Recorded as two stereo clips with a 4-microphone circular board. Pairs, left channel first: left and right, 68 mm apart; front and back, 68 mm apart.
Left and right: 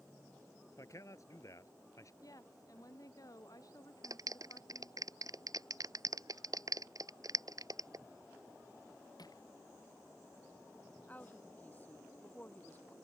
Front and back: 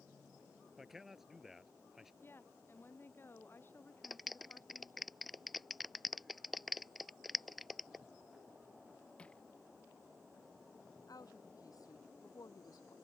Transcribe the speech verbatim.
If I cannot do that, I sh Yes, and when they go, I shall return to the parsonage. Out of the sea before he was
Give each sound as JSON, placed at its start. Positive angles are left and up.
{"t": 0.8, "sound": "a man speaking", "azimuth_deg": 95}
{"t": 2.2, "sound": "a woman speaking", "azimuth_deg": 60}
{"t": 4.0, "sound": "a clap", "azimuth_deg": -90}
{"t": 9.2, "sound": "crushing", "azimuth_deg": 75}
{"t": 11.1, "sound": "a woman speaking", "azimuth_deg": 25}